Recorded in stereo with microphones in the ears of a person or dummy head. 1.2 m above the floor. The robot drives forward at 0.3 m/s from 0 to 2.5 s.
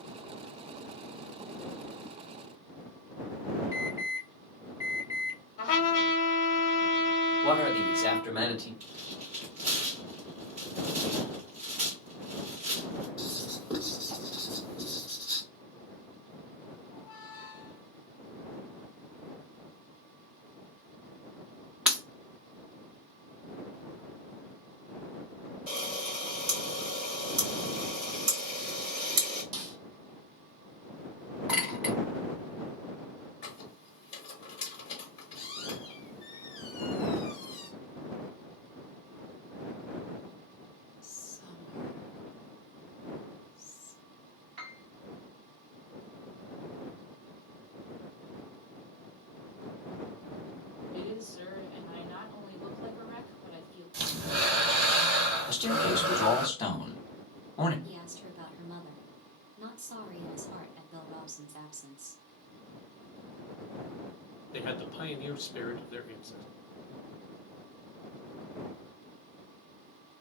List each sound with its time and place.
3.7 s an alarm: 10° right (ahead or behind), 0.7 m
5.6 s a trumpet: 45° left (ahead or behind), 0.8 m
7.4 s a man speaking: 10° right (ahead or behind), 1.4 m
8.8 s tearing paper: 35° right (ahead or behind), 0.6 m
13.2 s writing: 5° right (ahead or behind), 1.6 m
16.9 s a squeak: 20° left (ahead or behind), 1.1 m
21.9 s breaking glass: 5° right (ahead or behind), 0.8 m
25.7 s a camera shutter: 45° right (ahead or behind), 2 m
29.5 s a snare drum: 55° right (ahead or behind), 1.0 m
31.5 s a clink: 5° right (ahead or behind), 0.6 m
33.4 s a squeak: 30° left (ahead or behind), 0.8 m
41.0 s whispering: 20° left (ahead or behind), 0.6 m
44.6 s a piano: 65° right (ahead or behind), 0.7 m
50.9 s a woman speaking: 30° right (ahead or behind), 1.7 m
53.9 s breathing: 60° right (ahead or behind), 0.8 m
55.5 s a man speaking: 30° left (ahead or behind), 1.0 m
57.8 s a woman speaking: 40° right (ahead or behind), 0.6 m
64.5 s a man speaking: 50° left (ahead or behind), 0.8 m